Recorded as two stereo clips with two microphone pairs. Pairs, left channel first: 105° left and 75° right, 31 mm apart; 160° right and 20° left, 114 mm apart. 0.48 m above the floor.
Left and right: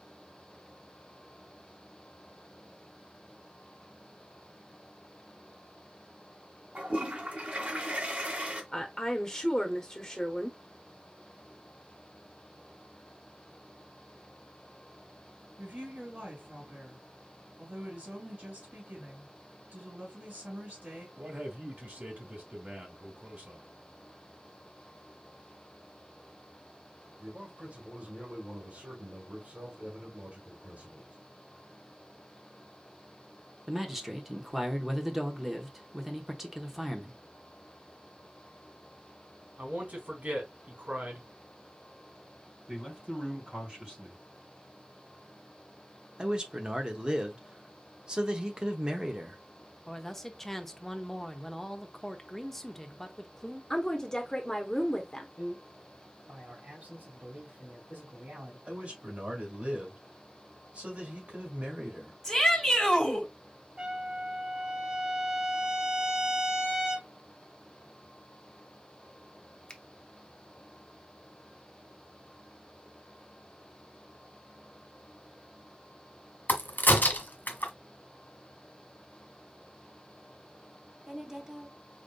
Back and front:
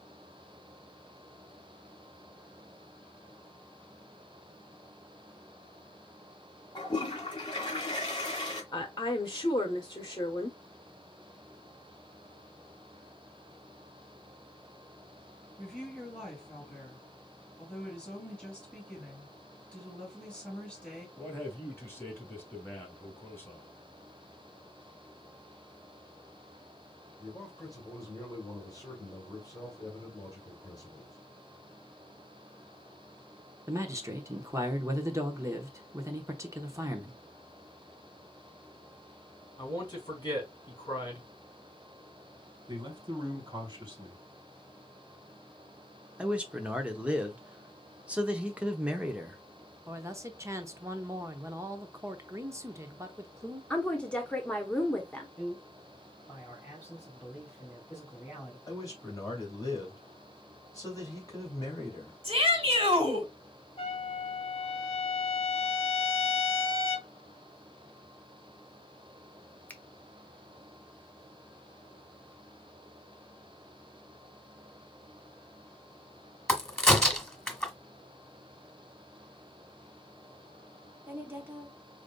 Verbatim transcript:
I, I am sure, Mister Sherwin, review your life, Albert. Although it is only just beginning, did a lovely summer's day... What have you to say to this demand, Hokosa? The above principle is merely one of a certain number of self-evident logical principles. The magistrate inquired whether the dog lived with any particular fireman. I want to forget, he cried. They left the room cautiously. I wish Bernard had lived, so that he could have married her. For thus it chanced one morn, when all the court green-suited, but with plume... I'm going to decorate my room with them. Who, by our absence of belief in their physical reality... I wish Bernard had lived, so that he could have married her. Damn you! Benedetto,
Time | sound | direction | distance
6.8 | a toilet flushing | 110° right | 1.7 m
8.7 | a woman speaking | straight behind | 0.9 m
15.6 | a woman speaking | 80° right | 4 m
21.2 | a man speaking | 90° right | 2.5 m
27.2 | a man speaking | 105° right | 2.0 m
33.7 | a man speaking | 10° right | 0.9 m
39.6 | a man speaking | 110° right | 3.5 m
42.7 | a man speaking | 20° right | 1.7 m
46.2 | a man speaking | 50° right | 0.9 m
49.9 | a man speaking | 25° left | 0.7 m
53.7 | a woman speaking | 140° left | 1.1 m
55.4 | a man speaking | 90° right | 3 m
58.7 | a man speaking | 105° right | 2.5 m
62.2 | a shout | 20° left | 2.0 m
63.8 | a trumpet | 130° right | 1.6 m
69.7 | a finger snap | 145° left | 0.7 m
76.5 | a crack | 115° left | 1.3 m
81.1 | a woman speaking | 30° right | 1.0 m